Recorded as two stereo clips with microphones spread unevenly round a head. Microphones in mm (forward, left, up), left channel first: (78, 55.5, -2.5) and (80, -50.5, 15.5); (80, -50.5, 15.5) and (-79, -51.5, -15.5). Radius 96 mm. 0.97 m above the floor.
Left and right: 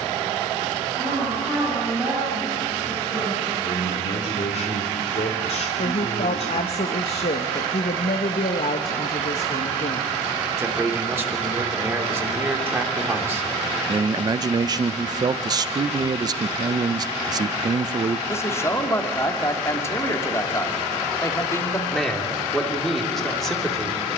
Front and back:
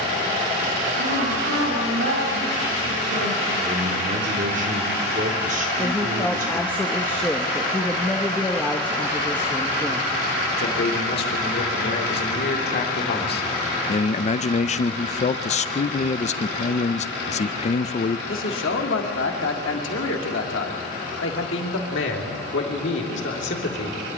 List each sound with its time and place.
1.0 s a woman speaking: 170° right, 6 m
3.6 s a man speaking: 130° left, 2.5 m
5.8 s a woman speaking: 85° left, 0.9 m
10.6 s a man speaking: 20° right, 3.5 m
13.9 s a man speaking: 40° right, 0.6 m
18.3 s a man speaking: 25° left, 2 m
21.9 s a man speaking: 5° left, 3.5 m